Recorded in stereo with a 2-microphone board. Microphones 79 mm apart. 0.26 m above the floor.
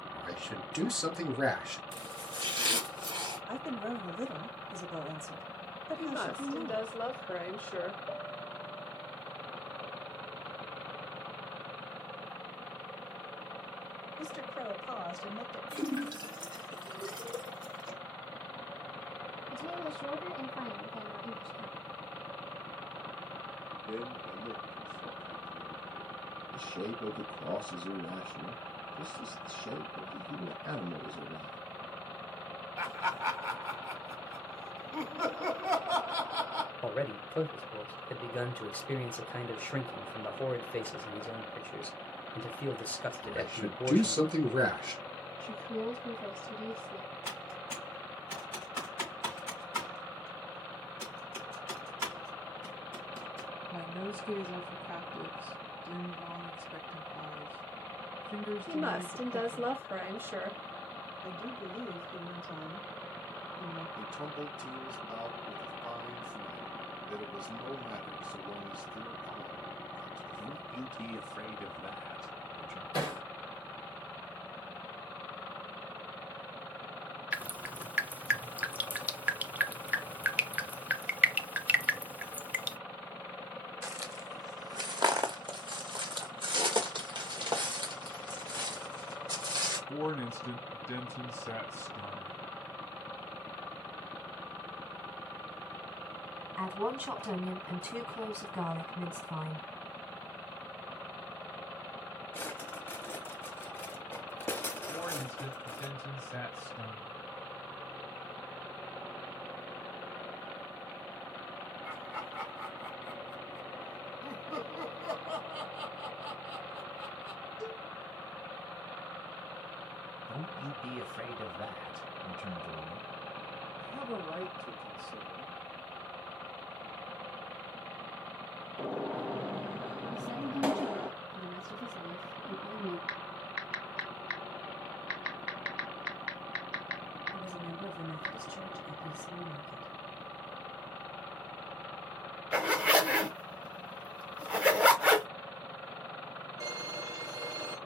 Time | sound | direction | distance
0.1 | a man speaking | 5° right (ahead or behind) | 1.7 m
1.9 | chopping | 70° right (ahead or behind) | 2.0 m
3.5 | a woman speaking | 40° right (ahead or behind) | 1.4 m
6.0 | a woman speaking | 20° left (ahead or behind) | 1.0 m
8.1 | a piano | 5° left (ahead or behind) | 0.7 m
14.2 | a woman speaking | 5° right (ahead or behind) | 1.4 m
15.7 | a splash | 70° right (ahead or behind) | 1.2 m
19.5 | a woman speaking | 5° right (ahead or behind) | 2 m
23.9 | a man speaking | 15° right (ahead or behind) | 3.5 m
26.5 | a man speaking | 60° right (ahead or behind) | 3 m
32.8 | laughter | 35° right (ahead or behind) | 1.6 m
36.8 | a man speaking | 20° left (ahead or behind) | 0.9 m
43.2 | a man speaking | 60° right (ahead or behind) | 2.5 m
45.4 | a woman speaking | 15° left (ahead or behind) | 1.4 m
47.2 | typing on a keyboard | 30° right (ahead or behind) | 3.5 m
53.7 | a woman speaking | 20° right (ahead or behind) | 1.4 m
58.7 | a woman speaking | 25° right (ahead or behind) | 1.0 m
61.2 | a woman speaking | 15° left (ahead or behind) | 1.4 m
64.0 | a man speaking | 15° right (ahead or behind) | 1.7 m
70.4 | a man speaking | 10° right (ahead or behind) | 1.3 m
72.9 | hammering | 50° right (ahead or behind) | 3 m
77.3 | dripping | 20° right (ahead or behind) | 0.5 m
83.8 | footsteps | 35° right (ahead or behind) | 1.4 m
89.9 | a man speaking | 30° left (ahead or behind) | 1.3 m
96.6 | a woman speaking | 25° right (ahead or behind) | 2.0 m
102.3 | a drawer | 25° left (ahead or behind) | 0.9 m
104.9 | a man speaking | 15° left (ahead or behind) | 1.7 m
111.8 | laughter | 25° right (ahead or behind) | 2.5 m
117.6 | a cowbell | 10° right (ahead or behind) | 1.4 m
120.3 | a man speaking | 10° right (ahead or behind) | 1.2 m
123.8 | a man speaking | 30° right (ahead or behind) | 3.5 m
128.8 | a gunshot | 20° right (ahead or behind) | 0.8 m
130.1 | a woman speaking | 55° right (ahead or behind) | 2.5 m
133.1 | typing on a keyboard | 20° right (ahead or behind) | 1.9 m
137.3 | a woman speaking | 15° right (ahead or behind) | 1.9 m
142.5 | a zipper | 15° right (ahead or behind) | 1.1 m
146.6 | a violin | 45° right (ahead or behind) | 1.8 m